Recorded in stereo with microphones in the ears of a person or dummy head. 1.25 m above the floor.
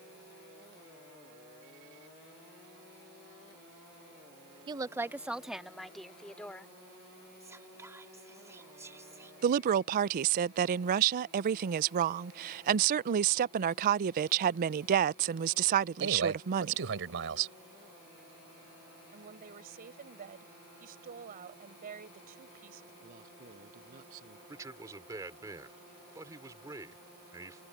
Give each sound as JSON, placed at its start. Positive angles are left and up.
{"t": 4.7, "sound": "a woman speaking", "side_deg": -25}
{"t": 7.4, "sound": "whispering", "side_deg": -10}
{"t": 9.4, "sound": "a woman speaking", "side_deg": -50}
{"t": 16.0, "sound": "a man speaking", "side_deg": -70}
{"t": 19.1, "sound": "a woman speaking", "side_deg": -45}
{"t": 23.0, "sound": "a man speaking", "side_deg": -50}
{"t": 24.5, "sound": "a man speaking", "side_deg": -20}